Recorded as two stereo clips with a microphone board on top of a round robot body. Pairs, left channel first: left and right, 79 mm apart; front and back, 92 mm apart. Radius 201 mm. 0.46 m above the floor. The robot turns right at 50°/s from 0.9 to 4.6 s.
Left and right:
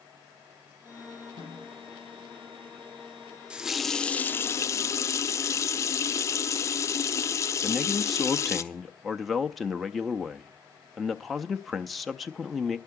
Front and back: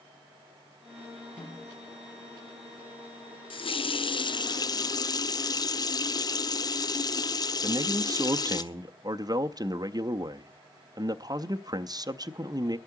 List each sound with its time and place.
1.4 s a snare drum: 100° right, 7 m; by 1.7 s 85° right, 7 m
3.5 s a running tap: 15° right, 0.9 m; by 8.6 s 40° left, 0.9 m
7.6 s a man speaking: straight behind, 0.8 m